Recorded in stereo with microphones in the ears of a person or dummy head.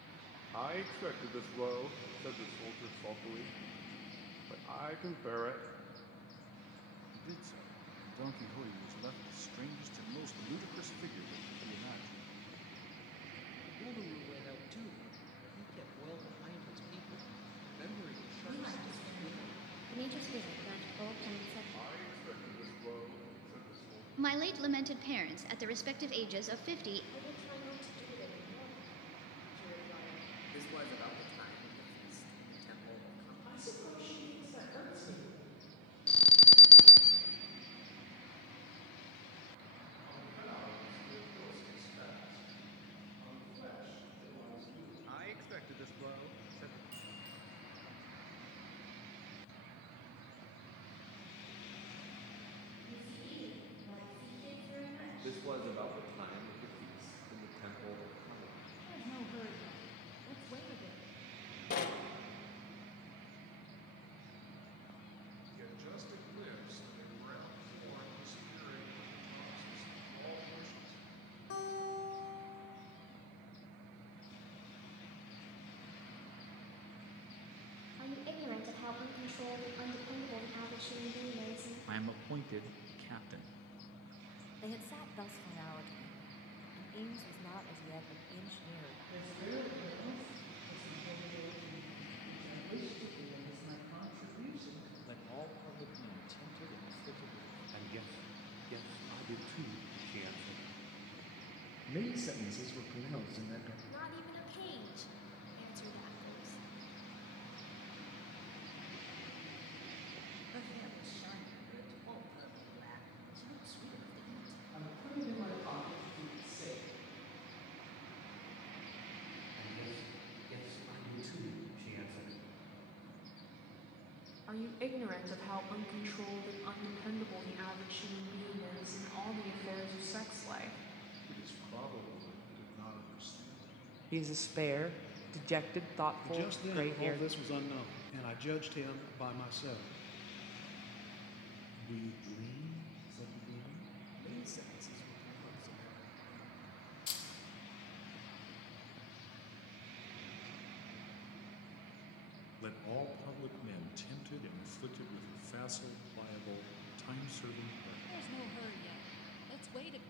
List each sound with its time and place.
0.5 s a man speaking: 10° right (ahead or behind), 0.6 m
7.1 s a man speaking: 65° right (ahead or behind), 0.6 m
13.7 s a woman speaking: centre (ahead or behind), 1.5 m
18.4 s a woman speaking: 85° right, 2.5 m
19.9 s a woman speaking: 10° right (ahead or behind), 1.9 m
21.7 s a man speaking: 15° right (ahead or behind), 1.7 m
24.2 s a woman speaking: 45° right (ahead or behind), 0.7 m
27.1 s a woman speaking: 30° left (ahead or behind), 3 m
30.5 s a man speaking: 70° left (ahead or behind), 1.8 m
33.5 s a woman speaking: 20° left (ahead or behind), 4.5 m
36.1 s an alarm: 15° left (ahead or behind), 0.5 m
40.0 s a man speaking: 45° right (ahead or behind), 7 m
45.1 s a man speaking: 55° right (ahead or behind), 0.7 m
46.9 s a chime: 65° right (ahead or behind), 4.5 m
52.9 s a woman speaking: 5° left (ahead or behind), 6 m
55.2 s a man speaking: 40° right (ahead or behind), 1.3 m
58.9 s a woman speaking: 10° left (ahead or behind), 1.3 m
61.7 s knocking: 50° left (ahead or behind), 1.0 m
65.5 s a man speaking: 70° right (ahead or behind), 2 m
71.5 s a guitar: 60° left (ahead or behind), 2.5 m
78.0 s a woman speaking: 25° right (ahead or behind), 1.7 m
81.9 s a man speaking: 60° right (ahead or behind), 0.8 m
84.6 s a woman speaking: 15° left (ahead or behind), 1.0 m
89.1 s a woman speaking: 70° right (ahead or behind), 2.5 m
95.0 s a man speaking: 25° left (ahead or behind), 1.4 m
97.7 s a man speaking: 45° right (ahead or behind), 0.7 m
101.9 s a man speaking: 5° left (ahead or behind), 1.3 m
103.9 s a woman speaking: 75° left (ahead or behind), 1.5 m
110.5 s a man speaking: 65° right (ahead or behind), 1.6 m
114.7 s a man speaking: 15° right (ahead or behind), 3.5 m
119.6 s a man speaking: 85° right, 4.5 m
124.5 s a woman speaking: 10° right (ahead or behind), 1.5 m
131.3 s a man speaking: 25° right (ahead or behind), 1.7 m
134.1 s a woman speaking: 15° right (ahead or behind), 0.5 m
136.2 s a man speaking: 40° left (ahead or behind), 0.8 m
141.8 s a man speaking: 45° left (ahead or behind), 0.9 m
144.2 s a man speaking: 85° left, 2.5 m
147.1 s a camera shutter: 30° left (ahead or behind), 2 m
152.6 s a man speaking: 75° left (ahead or behind), 0.9 m
158.1 s a woman speaking: 35° left (ahead or behind), 0.8 m